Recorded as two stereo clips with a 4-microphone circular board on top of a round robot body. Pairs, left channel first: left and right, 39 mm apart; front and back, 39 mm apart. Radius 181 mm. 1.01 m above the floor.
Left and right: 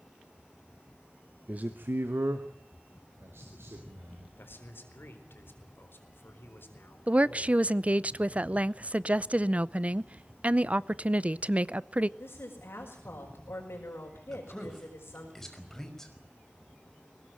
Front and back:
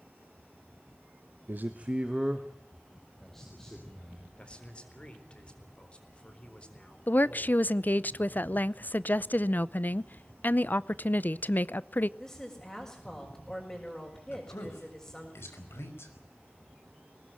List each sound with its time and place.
1.5 s a man speaking: 145° right, 1.0 m; by 4.3 s 75° right, 4 m
4.4 s a man speaking: 65° left, 4 m
7.1 s a woman speaking: 35° right, 0.8 m
12.2 s a woman speaking: 75° left, 6 m
14.3 s a man speaking: 15° left, 5.5 m